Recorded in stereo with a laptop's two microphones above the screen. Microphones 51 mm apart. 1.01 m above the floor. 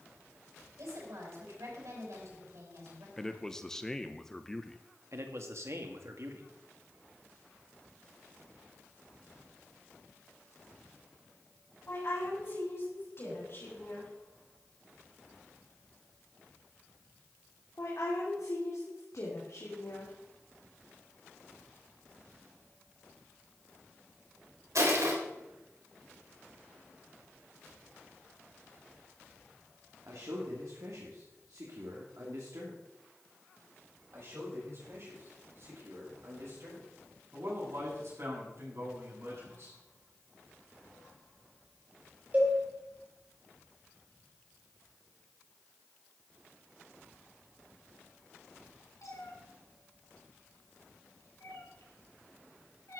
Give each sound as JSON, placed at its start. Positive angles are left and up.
{"t": 0.8, "sound": "a woman speaking", "side_deg": -70, "distance_m": 6.0}
{"t": 3.2, "sound": "a man speaking", "side_deg": 10, "distance_m": 0.8}
{"t": 5.1, "sound": "a man speaking", "side_deg": -60, "distance_m": 2.0}
{"t": 11.9, "sound": "a woman speaking", "side_deg": 55, "distance_m": 6.5}
{"t": 17.8, "sound": "a woman speaking", "side_deg": 70, "distance_m": 3.0}
{"t": 24.8, "sound": "crushing", "side_deg": -80, "distance_m": 4.0}
{"t": 30.1, "sound": "a man speaking", "side_deg": -80, "distance_m": 2.5}
{"t": 34.1, "sound": "a man speaking", "side_deg": -55, "distance_m": 6.5}
{"t": 37.3, "sound": "a man speaking", "side_deg": -50, "distance_m": 6.5}
{"t": 42.3, "sound": "a cowbell", "side_deg": -30, "distance_m": 3.5}
{"t": 49.0, "sound": "a cat meowing", "side_deg": 80, "distance_m": 3.5}